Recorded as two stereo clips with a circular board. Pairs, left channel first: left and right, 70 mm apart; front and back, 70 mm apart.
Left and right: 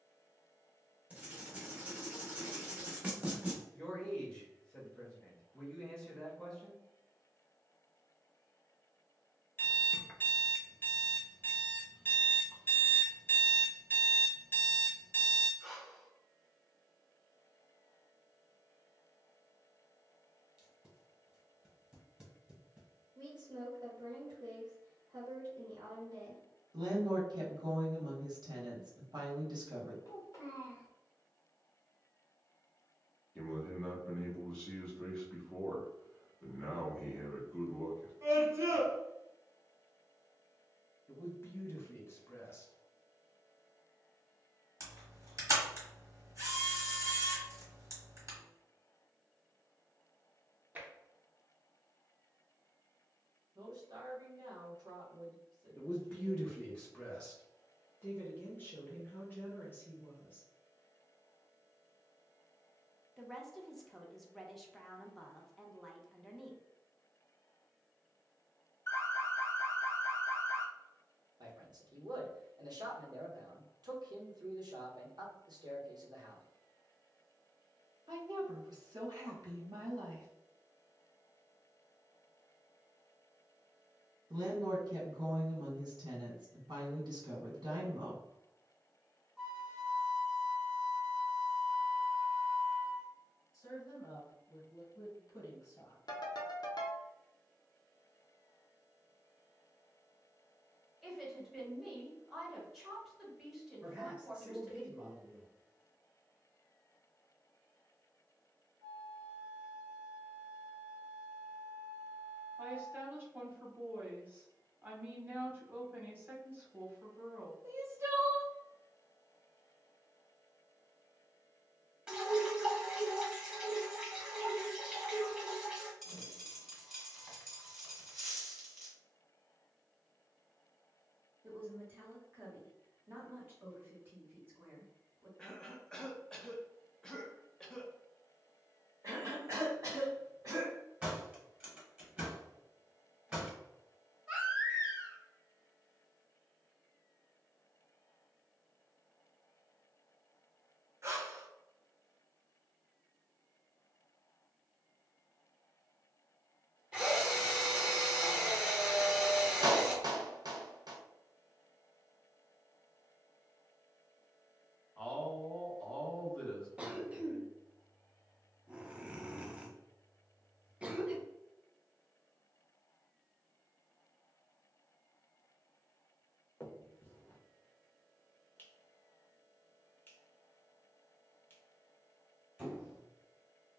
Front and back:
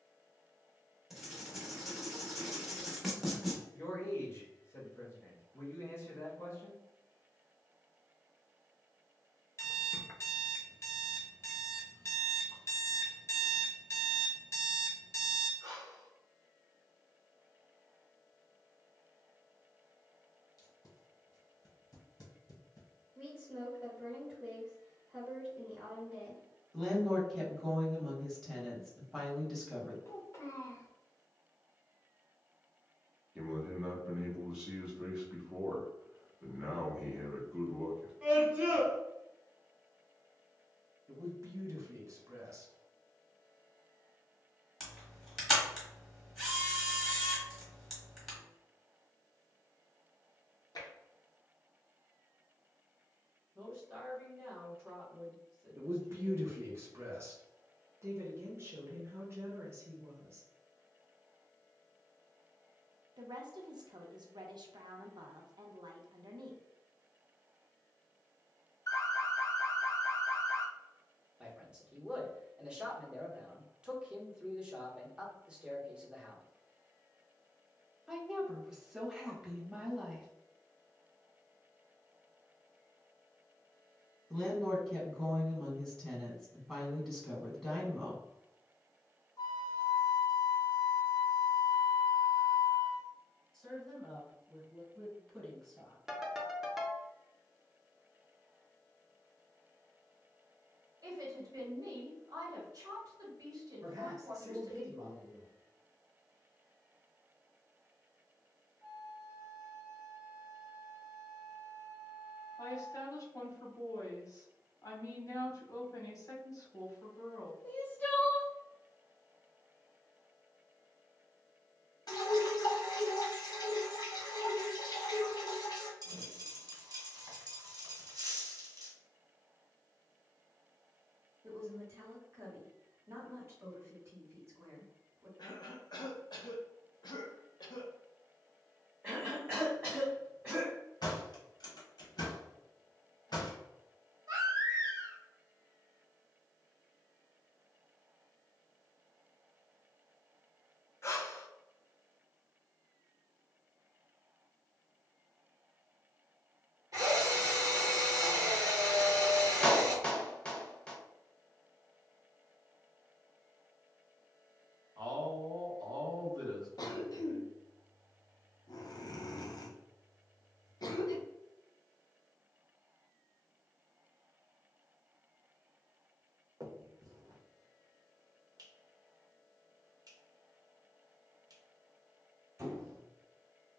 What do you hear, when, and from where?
1.1 s writing: 95° right, 0.8 m
3.7 s a man speaking: 20° left, 0.9 m
9.6 s an alarm clock: 30° left, 0.6 m
15.6 s breathing: straight behind, 0.7 m
20.6 s tape being pulled: 15° right, 1.2 m
23.1 s a woman speaking: 95° right, 1.1 m
26.7 s a woman speaking: 85° right, 1.0 m
30.1 s a child speaking: 50° left, 0.5 m
33.4 s a man speaking: 135° left, 0.7 m
38.2 s a scream: 120° right, 0.7 m
41.1 s a man speaking: 140° left, 0.8 m
44.8 s a camera shutter: 85° right, 1.3 m
50.8 s tapping: 25° right, 0.7 m
53.5 s a woman speaking: 110° right, 1.1 m
55.8 s a man speaking: 155° left, 0.5 m
58.0 s a woman speaking: 140° left, 0.7 m
63.2 s a woman speaking: straight behind, 0.6 m
68.9 s an alarm: 40° left, 0.6 m
71.4 s a man speaking: 105° right, 0.9 m
78.1 s a woman speaking: 100° right, 1.2 m
84.3 s a woman speaking: 95° right, 1.2 m
89.4 s a flute: 5° right, 0.6 m
93.5 s a woman speaking: 80° left, 1.1 m
96.1 s a ringtone: 95° left, 0.5 m
101.0 s a woman speaking: straight behind, 1.1 m
103.8 s a man speaking: 165° right, 1.2 m
108.8 s a flute: 90° right, 1.1 m
112.6 s a woman speaking: 30° right, 1.0 m
117.6 s crying: 60° right, 0.5 m
122.1 s dripping: 15° right, 1.1 m
126.0 s a dropped coin: 175° right, 1.3 m
131.4 s a woman speaking: 145° right, 1.0 m
135.4 s a cough: 10° left, 0.7 m
139.0 s a cough: 115° right, 1.1 m
141.0 s a door slam: 20° right, 1.0 m
144.3 s a baby crying: 165° right, 1.1 m
151.0 s breathing: 45° right, 0.5 m
156.9 s a drill: 170° right, 1.0 m
159.6 s a clap: 75° right, 0.5 m
165.0 s a man speaking: 165° left, 0.9 m
166.8 s a cough: 20° right, 0.5 m
176.6 s a finger snap: 150° left, 0.6 m
182.6 s a squeak: 160° right, 1.2 m